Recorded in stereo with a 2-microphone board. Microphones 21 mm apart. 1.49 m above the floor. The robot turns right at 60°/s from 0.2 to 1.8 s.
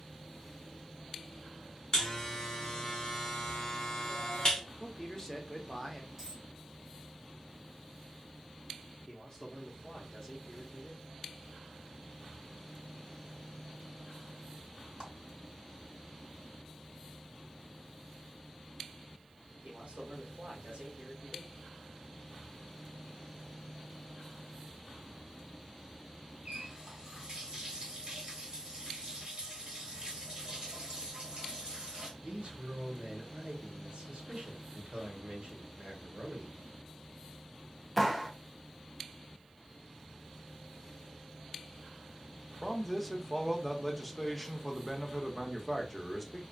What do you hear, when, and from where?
1.9 s a buzzer: 25° left (ahead or behind), 1.0 m
4.8 s a man speaking: 20° left (ahead or behind), 0.6 m
6.2 s a dropped coin: 20° right (ahead or behind), 1.2 m
9.1 s a man speaking: 35° left (ahead or behind), 0.7 m
15.0 s a clap: 45° right (ahead or behind), 1.6 m
19.6 s a man speaking: 80° right, 1.1 m
26.4 s a running tap: 50° right (ahead or behind), 1.4 m
32.2 s a man speaking: 55° right (ahead or behind), 1.0 m
38.0 s a clap: 5° right (ahead or behind), 0.5 m
42.6 s a man speaking: 5° left (ahead or behind), 0.6 m